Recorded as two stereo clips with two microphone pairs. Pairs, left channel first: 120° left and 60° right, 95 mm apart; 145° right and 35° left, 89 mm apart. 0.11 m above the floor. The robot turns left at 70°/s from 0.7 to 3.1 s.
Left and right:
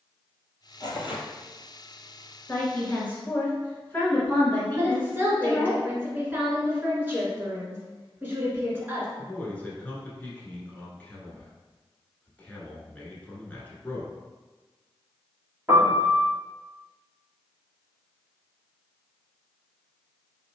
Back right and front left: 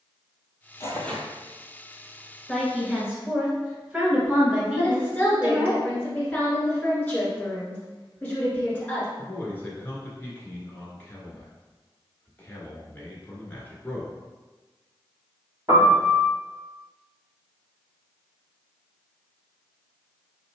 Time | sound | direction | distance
0.8 | tearing paper | 160° left | 0.7 m
2.5 | a woman speaking | 135° left | 1.2 m
4.8 | a woman speaking | 95° right | 1.4 m
9.2 | a man speaking | 170° left | 1.2 m
15.7 | a piano | 5° right | 1.1 m